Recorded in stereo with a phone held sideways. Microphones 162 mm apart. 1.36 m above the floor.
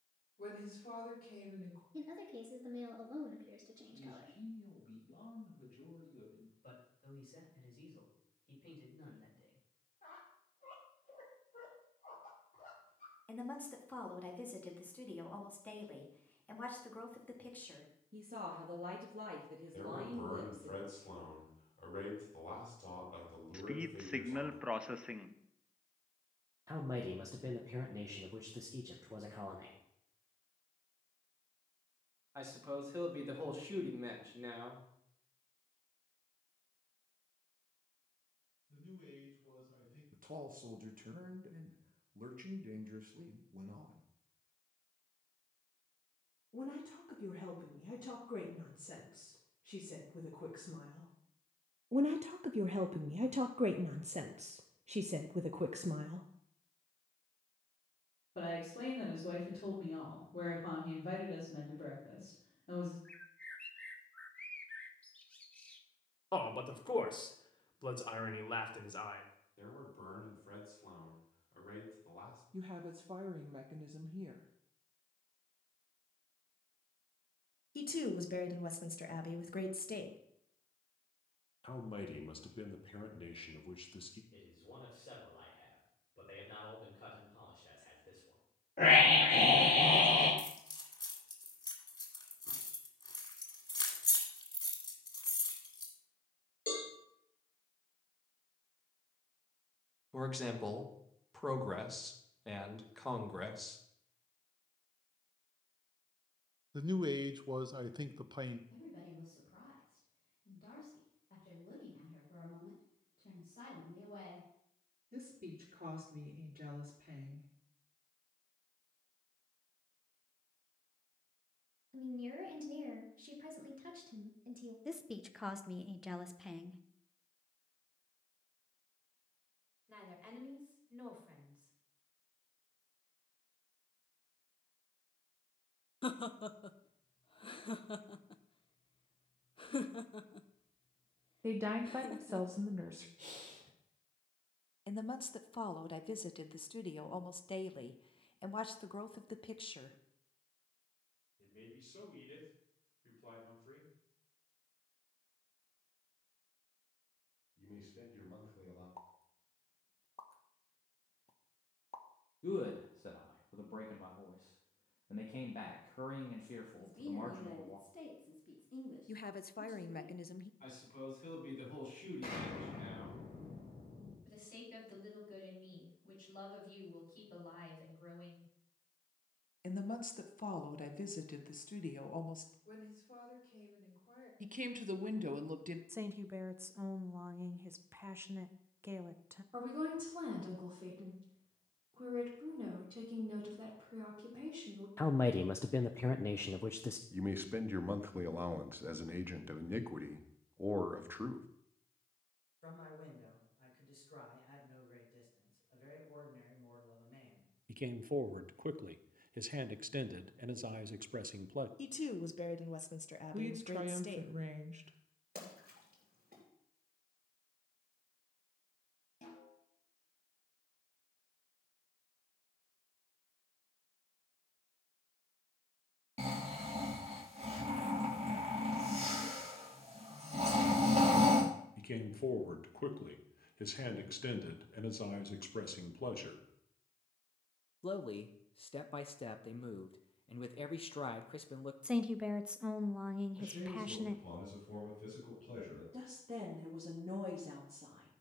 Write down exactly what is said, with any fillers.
In other cases, the male alone appears to change His color. genial beyond the majority of it. But though he sat at his easel, he painted none that day. In the months that followed, I visited the studio almost daily and watched the growth of the picture. He saw how the light of life that his Aaron lying Burr and lips Fred Sloan arrayed the last dot like the lurid Speech figures signal on. processing. How mighty must have been the parent nation of which this Egypt was a colony. I suppose he'll be the whole shooting match now. The new age was, I think. The tall soldier turned and, lurching dangerously, went on. When I talk of your helping me, I talk great nonsense, she said with a quick smile. When I talk of your helping me, I talk great nonsense, she said with a quick smile. But I explained that his wife had told me all, whereupon he invited us men to breakfast, and was... Oh, but of course! Blood's irony laughed in his eye. There were Byrne and Fred Sloan, arrayed to the last... You have its firing mechanism here. He too was buried in Westminster Abbey with great state. How mighty must have been the parent nation of which this... It is one of several I have, but they have not all been cut and polished as has this one. For example, progress and congress. The new age was, I think, the plain... Everybody was surprised. Darcy, after looking at her for a moment, turned silently away. This speech caused me a jealous pang. Coming nearer and nearer, she presently touched him until... This speech caused me a jealous pang. Neither enemies nor friends. They dined by themselves in the nursery. In the months that followed, I visited the studio almost daily and watched the growth of the picture. It may be so, Edith, replied Humphrey. You may spend your monthly allowance. Good, said I, with a break in my voice. And they came back, hurrying and fearful, to the margin of the wall. States and speaks English. You have its firing mechanism. I suppose he'll be the whole shooting match now. For the sake of the little good in me, which love of you will keep alive and growing. In the months that followed, I visited the studio almost... When his father came and inquired... He came to the window and looked in... Saint Hubert's own longing, his passionate Gaelic tongue. Are we going to land, Uncle Phaeton? Queried Bruno, taking note of that preoccupation. How mighty must have been the parent nation of which this... You may spend your monthly allowance as an agent of iniquity or of truth. From my window, I could descry, at no great distance, a very ordinary mortal of a man. He came forward quickly, his hand extended and his eyes expressing pleasure. He too was buried in Westminster Abbey with great state. Ranged. He came forward quickly, his hand extended and his eyes expressing pleasure. Slowly, step by step, they moved, and with every stride, Crispin looked... Saint Hubert's own longing, his passionate... upon as a form of physical pleasure. Just then there was a noise outside.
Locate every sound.
0.4 s a woman speaking: 80° left, 5 m
1.9 s a woman speaking: 25° right (ahead or behind), 3.5 m
3.9 s a man speaking: 85° left, 7.5 m
6.6 s a man speaking: 85° left, 7.5 m
10.0 s a squeak: 60° left (ahead or behind), 3 m
13.3 s a woman speaking: 10° left (ahead or behind), 2.5 m
18.1 s a woman speaking: 80° right, 2.5 m
19.7 s a man speaking: 70° left (ahead or behind), 5 m
23.5 s a man speaking: 5° right (ahead or behind), 0.8 m
26.7 s a man speaking: 20° right (ahead or behind), 1.2 m
32.4 s a man speaking: 20° right (ahead or behind), 3 m
38.7 s a man speaking: 70° left (ahead or behind), 7 m
40.1 s a man speaking: 65° right (ahead or behind), 1.0 m
46.5 s a woman speaking: 60° left (ahead or behind), 2 m
51.9 s a woman speaking: 50° right (ahead or behind), 0.5 m
58.4 s a woman speaking: 80° left, 3.5 m
63.0 s a bird: 10° left (ahead or behind), 0.9 m
66.3 s a man speaking: 30° left (ahead or behind), 1.5 m
69.6 s a man speaking: 80° left, 4.5 m
72.5 s a woman speaking: 35° right (ahead or behind), 0.8 m
77.8 s a woman speaking: 80° left, 1.4 m
81.6 s a man speaking: 35° left (ahead or behind), 1.2 m
84.3 s a man speaking: 70° left (ahead or behind), 5.5 m
88.8 s a scream: 75° left (ahead or behind), 5 m
90.4 s keys jangling: 30° left (ahead or behind), 2.0 m
96.7 s a cowbell: 60° left (ahead or behind), 4.5 m
100.1 s a man speaking: centre (ahead or behind), 1.8 m
106.7 s a man speaking: 30° right (ahead or behind), 0.7 m
108.7 s a woman speaking: 85° left, 5.5 m
115.1 s a woman speaking: 75° right (ahead or behind), 3.5 m
121.9 s a woman speaking: 65° right (ahead or behind), 2 m
124.8 s a woman speaking: 5° right (ahead or behind), 0.9 m
129.9 s a woman speaking: 10° right (ahead or behind), 3.5 m
136.0 s laughter: 35° left (ahead or behind), 0.7 m
141.4 s a woman speaking: 15° right (ahead or behind), 0.9 m
143.2 s breathing: 55° right (ahead or behind), 1.9 m
144.9 s a woman speaking: 35° left (ahead or behind), 0.8 m
151.4 s a man speaking: 80° left, 6.5 m
157.6 s a man speaking: 85° left, 3.5 m
159.0 s a pop: 40° left (ahead or behind), 1.0 m
162.4 s a man speaking: 55° left (ahead or behind), 1.4 m
166.8 s a woman speaking: 60° left (ahead or behind), 2 m
169.1 s a woman speaking: 90° left, 0.6 m
170.6 s a man speaking: 70° left (ahead or behind), 6.5 m
172.2 s an explosion: 85° left, 7 m
174.2 s a woman speaking: 70° left (ahead or behind), 6 m
179.6 s a woman speaking: 65° left (ahead or behind), 1.0 m
182.7 s a woman speaking: 65° left (ahead or behind), 5 m
184.4 s a woman speaking: 60° right (ahead or behind), 1.0 m
185.9 s a woman speaking: 15° right (ahead or behind), 0.8 m
189.5 s a woman speaking: 35° right (ahead or behind), 3 m
195.0 s a man speaking: 15° left (ahead or behind), 0.5 m
197.1 s a man speaking: 15° right (ahead or behind), 0.9 m
202.6 s a man speaking: 85° left, 5.5 m
207.7 s a man speaking: 65° right (ahead or behind), 0.5 m
211.8 s a woman speaking: 55° left (ahead or behind), 0.9 m
213.3 s a woman speaking: 50° right (ahead or behind), 1.0 m
215.3 s a splash: 85° right, 3 m
219.2 s a snare drum: 65° left (ahead or behind), 5.5 m
226.2 s snoring: 45° right (ahead or behind), 1.7 m
231.8 s a man speaking: 85° left, 1.3 m
237.8 s a man speaking: 40° left (ahead or behind), 0.7 m
241.8 s a woman speaking: 5° right (ahead or behind), 0.8 m
243.4 s a man speaking: 70° left (ahead or behind), 7.5 m
245.9 s a woman speaking: 45° right (ahead or behind), 2.5 m